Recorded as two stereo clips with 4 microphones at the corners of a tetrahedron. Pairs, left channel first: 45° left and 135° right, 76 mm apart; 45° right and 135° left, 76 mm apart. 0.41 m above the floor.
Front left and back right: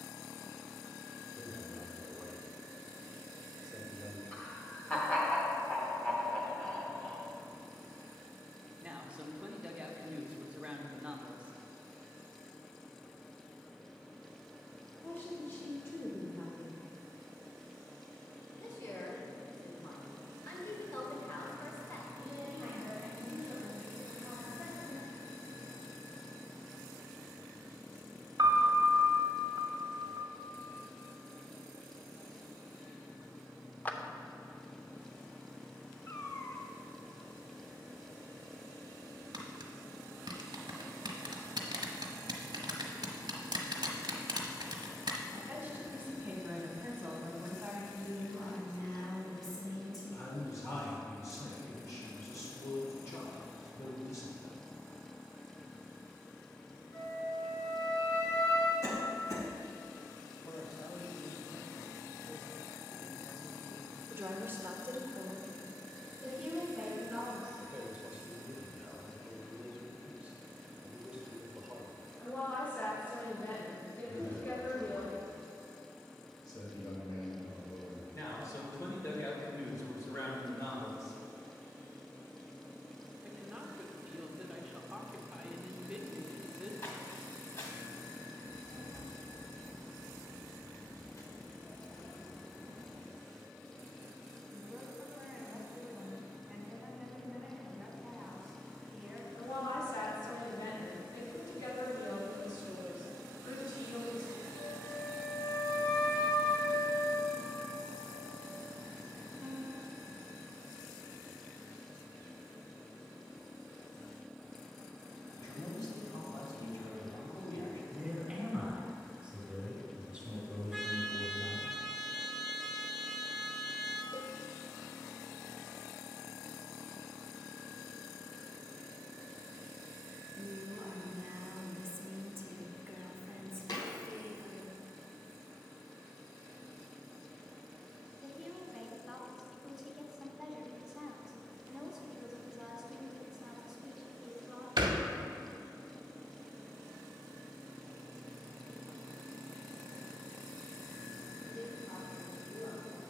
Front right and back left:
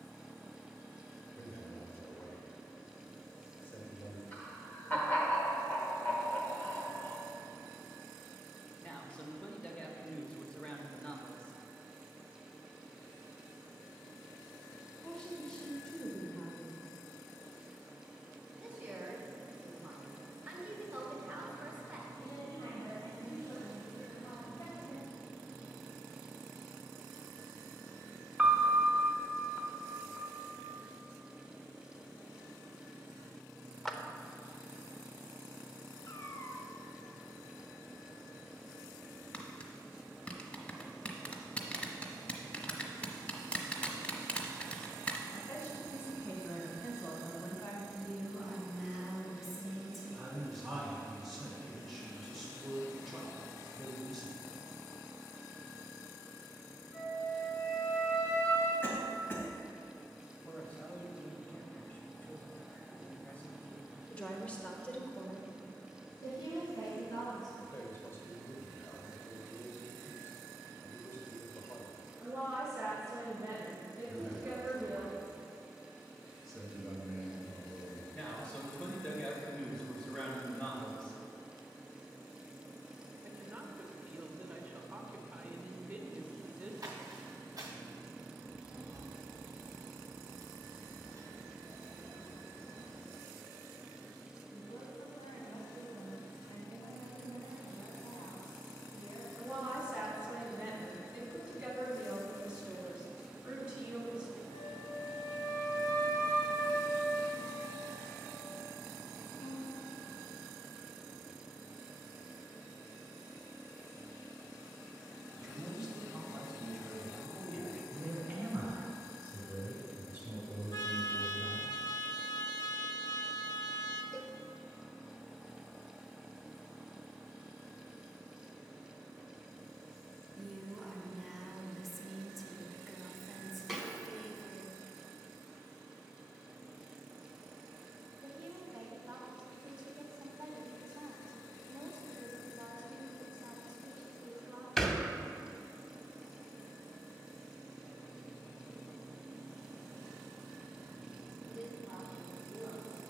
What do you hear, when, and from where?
1.4 s a man speaking: 55° right, 1.4 m
4.3 s laughter: 5° right, 1.2 m
8.8 s a man speaking: 90° right, 0.8 m
15.0 s a woman speaking: 25° left, 1.1 m
18.6 s a woman speaking: 75° left, 1.8 m
22.2 s a woman speaking: 20° right, 2.5 m
28.4 s a piano: 140° right, 0.9 m
33.9 s a clap: 35° left, 0.5 m
36.1 s a cat meowing: 5° right, 0.6 m
39.3 s tapping: 120° right, 0.8 m
45.3 s a woman speaking: 80° right, 1.5 m
47.9 s a woman speaking: 45° left, 1.5 m
50.1 s a man speaking: 45° left, 1.3 m
56.9 s a flute: 25° left, 2 m
58.8 s a cough: 15° left, 2.5 m
60.5 s a man speaking: 20° left, 1.8 m
64.1 s a woman speaking: 105° right, 1.0 m
66.2 s a woman speaking: 45° right, 2.5 m
67.6 s a man speaking: 70° right, 1.2 m
72.2 s a woman speaking: 95° left, 2.0 m
74.1 s a man speaking: 40° left, 2.5 m
78.1 s a man speaking: 30° left, 1.9 m
83.2 s a woman speaking: 160° left, 0.8 m
86.8 s footsteps: 90° left, 1.6 m
88.4 s a child speaking: 85° left, 1.8 m
94.5 s a woman speaking: 40° right, 2.5 m
99.3 s a woman speaking: 60° left, 2.5 m
104.5 s a flute: 5° right, 1.8 m
109.4 s a guitar: 70° right, 0.7 m
115.3 s a man speaking: 55° left, 2.5 m
117.9 s a man speaking: 165° left, 1.5 m
120.7 s a trumpet: 45° right, 0.6 m
124.1 s a cowbell: 35° left, 0.5 m
130.4 s a woman speaking: 135° right, 0.8 m
133.7 s a thud: 45° left, 1.0 m
138.2 s a woman speaking: 140° left, 0.8 m
144.8 s a thud: 130° right, 0.6 m
151.5 s a woman speaking: 50° left, 2 m